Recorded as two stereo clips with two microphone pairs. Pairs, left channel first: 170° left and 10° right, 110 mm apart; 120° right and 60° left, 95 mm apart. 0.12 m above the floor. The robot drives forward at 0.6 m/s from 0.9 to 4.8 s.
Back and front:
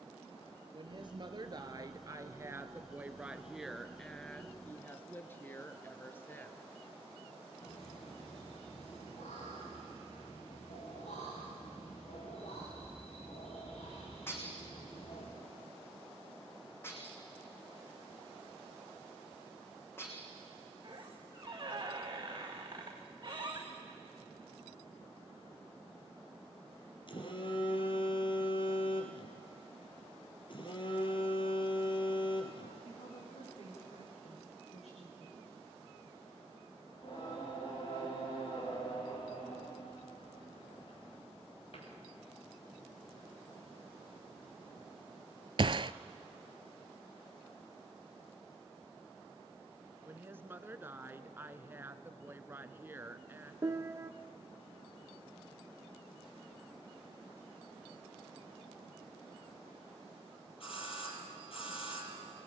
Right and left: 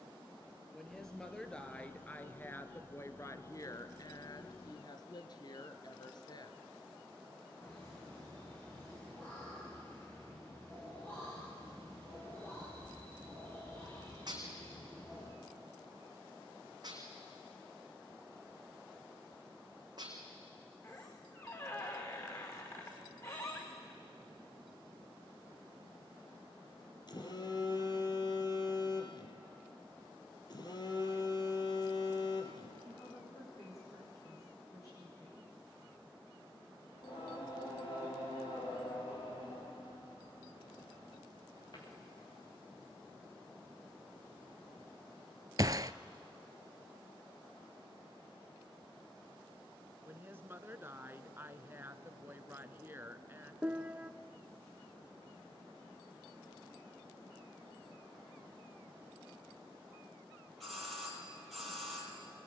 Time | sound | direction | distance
0.7 | a woman speaking | 35° right | 2.5 m
7.6 | laughter | 170° left | 9.5 m
14.3 | dishes clattering | 100° left | 4.5 m
20.8 | a squeak | 65° right | 4.5 m
27.1 | a phone buzzing | 160° right | 2.5 m
32.8 | a woman speaking | 175° right | 9 m
36.9 | singing | 150° right | 9.5 m
41.7 | a cupboard door | 165° right | 6 m
45.6 | a gunshot | 20° left | 0.6 m
50.0 | a woman speaking | 35° left | 1.1 m
53.6 | a piano | 5° left | 0.7 m
60.6 | a doorbell | 150° left | 5 m